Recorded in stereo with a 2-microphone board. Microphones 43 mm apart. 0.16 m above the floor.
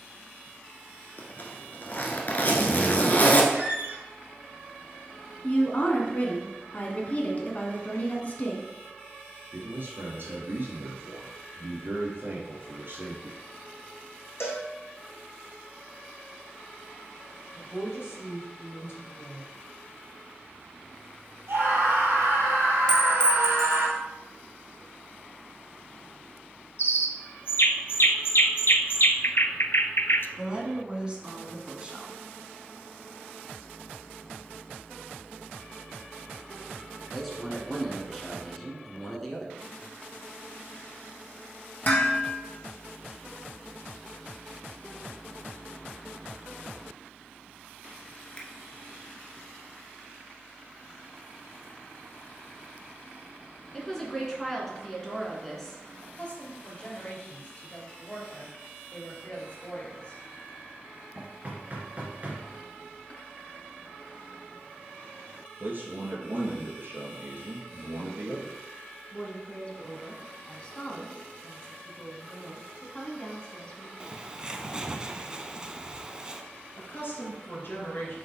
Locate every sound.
1.2 s a zipper: 45° left (ahead or behind), 1.3 m
3.5 s a squeak: 55° right (ahead or behind), 2.5 m
5.4 s a woman speaking: 35° left (ahead or behind), 1.5 m
9.5 s a man speaking: 50° right (ahead or behind), 2.5 m
14.4 s a cowbell: 80° left, 1.5 m
17.6 s a woman speaking: 65° left (ahead or behind), 3 m
21.5 s a scream: 70° right (ahead or behind), 3.5 m
22.9 s a clink: 20° left (ahead or behind), 2.5 m
26.8 s a bird: 65° left (ahead or behind), 0.5 m
30.4 s a woman speaking: 20° right (ahead or behind), 1.4 m
37.1 s a man speaking: 5° left (ahead or behind), 2.0 m
41.9 s dishes clattering: 45° left (ahead or behind), 1.9 m
48.4 s a finger snap: 20° left (ahead or behind), 1.8 m
53.7 s a woman speaking: 10° left (ahead or behind), 2 m
56.0 s a woman speaking: 35° left (ahead or behind), 2.5 m
61.1 s knocking: 30° right (ahead or behind), 2 m
65.6 s a man speaking: 45° right (ahead or behind), 2.5 m
69.1 s a woman speaking: 25° left (ahead or behind), 1.4 m
74.0 s a bird: 20° right (ahead or behind), 0.7 m
76.8 s a woman speaking: 55° left (ahead or behind), 2.5 m